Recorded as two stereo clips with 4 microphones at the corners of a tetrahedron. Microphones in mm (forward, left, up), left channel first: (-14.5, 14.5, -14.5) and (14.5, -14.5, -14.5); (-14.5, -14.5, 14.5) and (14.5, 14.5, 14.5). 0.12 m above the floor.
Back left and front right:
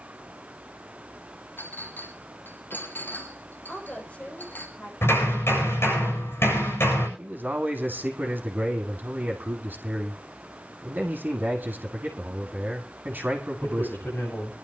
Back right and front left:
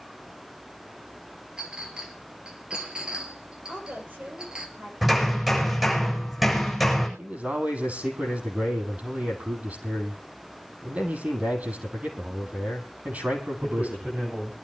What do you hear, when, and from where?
1.6 s a clink: 110° left, 2 m
3.7 s a woman speaking: 80° left, 4.5 m
5.0 s hammering: 130° left, 7.5 m
7.2 s a man speaking: 5° right, 4 m
13.6 s a man speaking: 95° left, 10 m